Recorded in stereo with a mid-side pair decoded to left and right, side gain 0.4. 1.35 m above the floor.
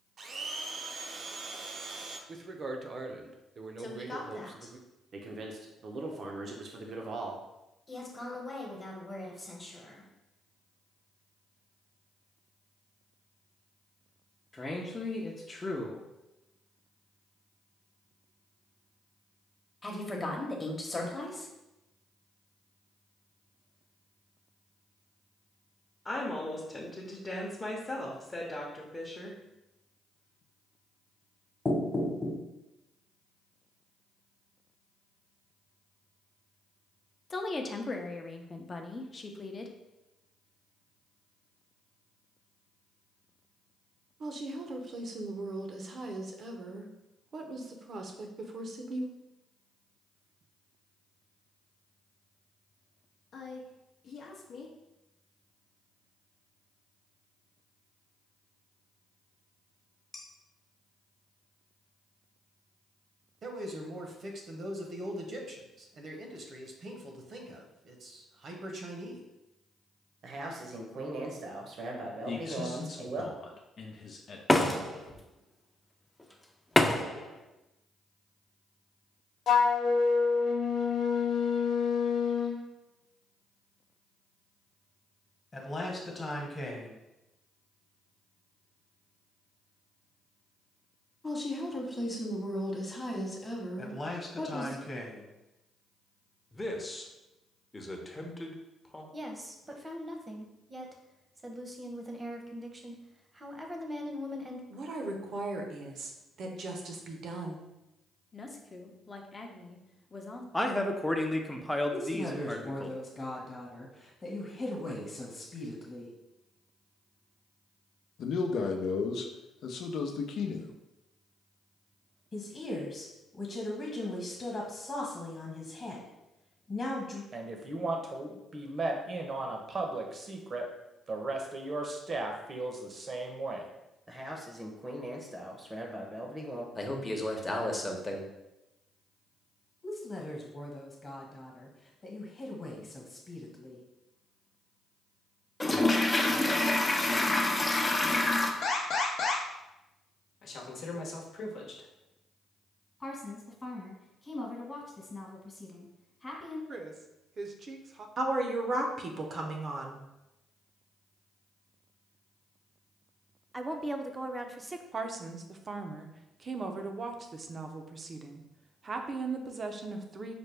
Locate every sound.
0.2 s a blender: 55° right, 0.6 m
2.3 s a man speaking: 45° right, 0.7 m
3.8 s a woman speaking: 40° left, 1.2 m
5.1 s a man speaking: 55° right, 0.7 m
7.9 s a woman speaking: 30° left, 1.2 m
14.5 s a man speaking: 20° left, 0.7 m
19.8 s a woman speaking: 20° left, 1.0 m
26.1 s a woman speaking: 25° left, 0.9 m
31.6 s knocking: 25° left, 1.2 m
37.3 s a woman speaking: 30° left, 0.7 m
44.2 s a woman speaking: 55° right, 0.7 m
53.3 s a woman speaking: 65° left, 0.7 m
60.1 s dishes clattering: 25° left, 1.3 m
63.4 s a man speaking: 55° right, 0.9 m
70.2 s a man speaking: 65° right, 0.9 m
72.2 s a man speaking: 50° left, 0.5 m
74.5 s a door slam: 10° left, 0.6 m
79.5 s a flute: 60° left, 0.6 m
85.5 s a man speaking: 30° left, 1.3 m
91.2 s a woman speaking: 15° left, 1.1 m
93.8 s a man speaking: 30° left, 1.3 m
96.5 s a man speaking: 20° left, 0.8 m
99.1 s a woman speaking: 25° right, 0.8 m
104.7 s a woman speaking: 65° right, 0.8 m
108.3 s a woman speaking: 30° left, 0.8 m
110.5 s a man speaking: 5° left, 0.6 m
111.9 s a woman speaking: 30° left, 1.3 m
118.2 s a man speaking: 70° left, 0.6 m
122.3 s a woman speaking: 30° left, 1.3 m
127.3 s a man speaking: 40° right, 0.8 m
134.1 s a man speaking: 25° right, 0.8 m
136.8 s a man speaking: 20° left, 0.9 m
139.8 s a woman speaking: 30° left, 1.3 m
145.6 s a toilet flushing: 20° left, 0.5 m
148.6 s an alarm: 65° left, 0.7 m
150.4 s a man speaking: 65° left, 1.0 m
153.0 s a woman speaking: 25° left, 1.4 m
156.7 s a woman speaking: 45° right, 0.7 m
158.2 s a woman speaking: 45° right, 0.7 m
163.5 s a woman speaking: 20° right, 0.6 m
164.9 s a woman speaking: 45° right, 0.6 m